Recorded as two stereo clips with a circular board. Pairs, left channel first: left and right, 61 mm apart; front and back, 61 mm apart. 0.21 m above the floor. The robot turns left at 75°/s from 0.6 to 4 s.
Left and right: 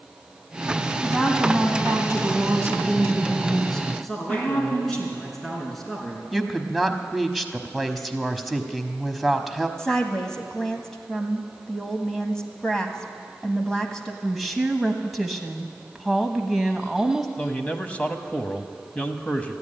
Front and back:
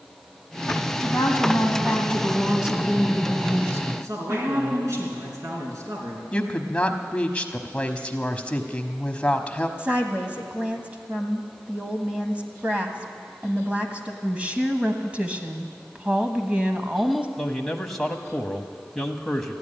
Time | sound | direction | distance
1.0 | a woman speaking | 15° left | 2 m
4.0 | a man speaking | straight behind | 3 m
6.3 | a woman speaking | straight ahead | 1.0 m
9.8 | a woman speaking | 155° left | 1.5 m
14.2 | a woman speaking | 175° right | 1.0 m
17.4 | a man speaking | 70° left | 1.1 m